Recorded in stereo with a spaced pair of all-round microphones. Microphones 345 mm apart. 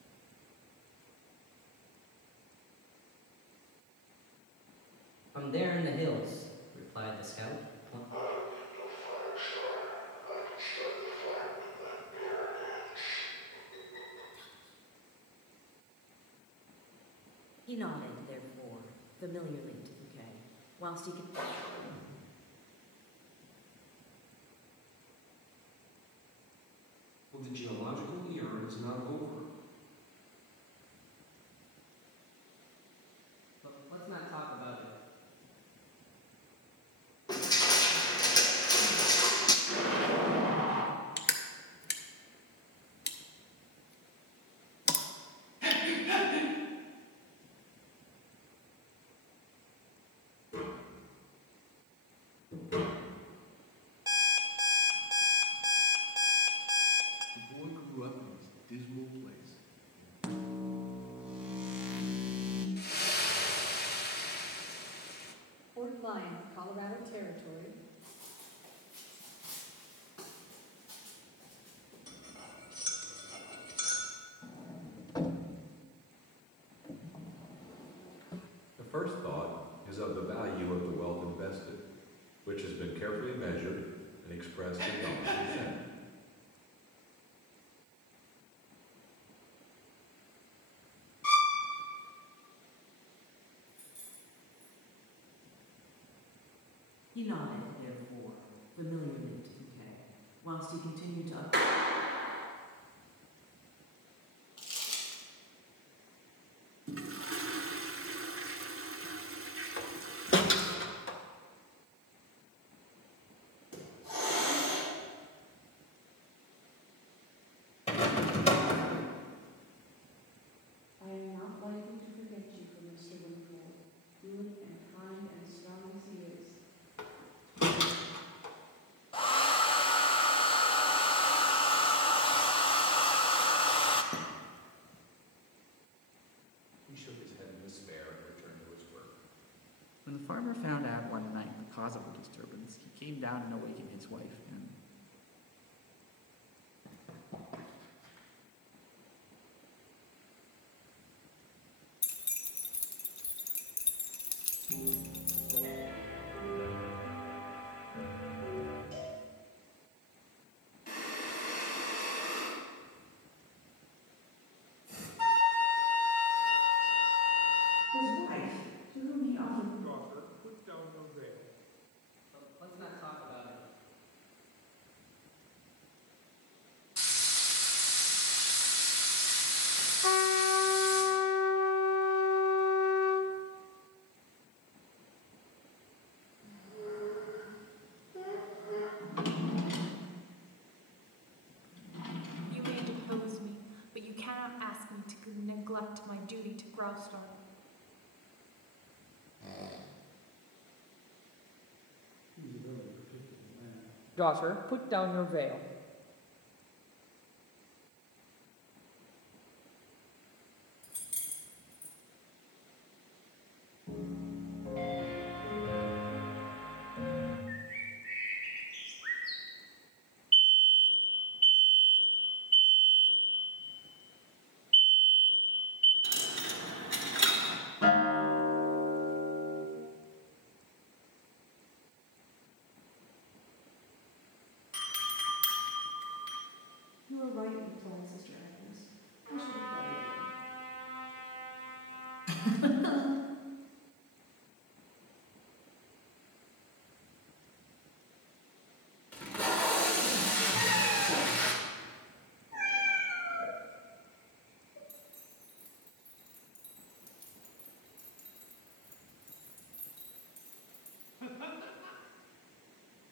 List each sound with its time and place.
5.3 s a man speaking: 50° left (ahead or behind), 2.5 m
8.1 s laughter: 45° left (ahead or behind), 3.5 m
14.3 s whispering: 50° left (ahead or behind), 1.9 m
17.7 s a woman speaking: 30° left (ahead or behind), 1.4 m
21.3 s a whoosh: 50° left (ahead or behind), 2 m
27.3 s a man speaking: 60° left (ahead or behind), 3.5 m
33.6 s a man speaking: 60° left (ahead or behind), 1.2 m
37.3 s crushing: 10° left (ahead or behind), 0.8 m
39.7 s an explosion: 50° left (ahead or behind), 4 m
41.2 s crushing: 30° left (ahead or behind), 0.7 m
45.6 s breathing: 80° left, 3.5 m
50.5 s tapping: 35° left (ahead or behind), 2.5 m
54.1 s an alarm clock: 10° right (ahead or behind), 0.9 m
57.4 s a man speaking: 50° left (ahead or behind), 1.5 m
60.2 s a microwave: 5° right (ahead or behind), 1.0 m
62.8 s a splash: 30° left (ahead or behind), 0.7 m
65.8 s a woman speaking: 15° left (ahead or behind), 2.5 m
68.0 s running footsteps: 70° left (ahead or behind), 3.5 m; by 72.0 s 45° left (ahead or behind), 8 m
72.1 s cutlery clinking: 10° right (ahead or behind), 1.6 m
74.4 s a sliding door: 10° left (ahead or behind), 0.5 m
78.8 s a man speaking: 45° left (ahead or behind), 1.8 m
84.8 s breathing: 10° left (ahead or behind), 2.5 m
91.2 s a violin: 70° left (ahead or behind), 1.5 m
93.7 s keys jangling: 80° left, 4 m
97.2 s a woman speaking: 65° left (ahead or behind), 2.0 m
101.5 s a clap: 30° right (ahead or behind), 1.4 m
104.6 s crumpling: 65° left (ahead or behind), 2.5 m
106.9 s a toilet flushing: 40° right (ahead or behind), 0.5 m
109.8 s a door slam: 35° left (ahead or behind), 0.9 m
113.7 s a hiss: 75° left (ahead or behind), 2 m
117.9 s a rattle: 20° left (ahead or behind), 1.2 m
121.0 s a woman speaking: 20° left (ahead or behind), 2.5 m
127.0 s a door slam: 55° left (ahead or behind), 1.0 m
129.1 s a hair dryer: 15° left (ahead or behind), 0.5 m
134.1 s dishes clattering: 20° left (ahead or behind), 0.8 m
136.9 s a man speaking: 10° left (ahead or behind), 2.5 m
140.1 s a man speaking: 50° left (ahead or behind), 0.7 m
146.8 s running footsteps: 40° left (ahead or behind), 2 m; by 148.3 s 5° left (ahead or behind), 3 m
152.0 s keys jangling: 50° left (ahead or behind), 0.6 m
154.7 s a piano: 50° left (ahead or behind), 4 m
158.9 s a cowbell: 70° left (ahead or behind), 4.5 m
160.9 s breathing: 25° left (ahead or behind), 1.8 m
165.2 s a flute: 70° left (ahead or behind), 2.5 m
167.9 s a woman speaking: 45° left (ahead or behind), 3 m
169.8 s a woman speaking: 40° right (ahead or behind), 1.5 m
172.3 s a man speaking: 70° left (ahead or behind), 5 m
177.0 s frying: 50° left (ahead or behind), 2.5 m
180.0 s a trumpet: 60° left (ahead or behind), 0.5 m
186.4 s a squeak: 35° left (ahead or behind), 2.5 m
189.0 s a drawer: 60° left (ahead or behind), 1.0 m
192.5 s a woman speaking: 50° right (ahead or behind), 0.8 m
199.4 s a squeak: 25° left (ahead or behind), 1.6 m
202.4 s a man speaking: 55° left (ahead or behind), 1.4 m
204.2 s a woman speaking: 10° left (ahead or behind), 0.7 m
210.8 s keys jangling: 65° left (ahead or behind), 1.6 m
213.9 s a piano: 25° left (ahead or behind), 2.5 m
217.5 s a bird: 40° left (ahead or behind), 1.6 m
220.3 s a fire alarm: 20° right (ahead or behind), 2.0 m
226.0 s a dropped coin: 35° right (ahead or behind), 1.2 m
227.8 s a guitar: 50° left (ahead or behind), 3 m
234.7 s a doorbell: 15° right (ahead or behind), 2.0 m
237.1 s a woman speaking: 75° left (ahead or behind), 1.4 m
239.2 s a trumpet: 40° left (ahead or behind), 3 m
242.3 s a giggle: 50° left (ahead or behind), 1.3 m
249.1 s tape being pulled: 5° left (ahead or behind), 1.4 m
250.5 s a cat meowing: 55° left (ahead or behind), 1.8 m
254.9 s keys jangling: 15° left (ahead or behind), 2 m
261.2 s laughter: 70° left (ahead or behind), 1.9 m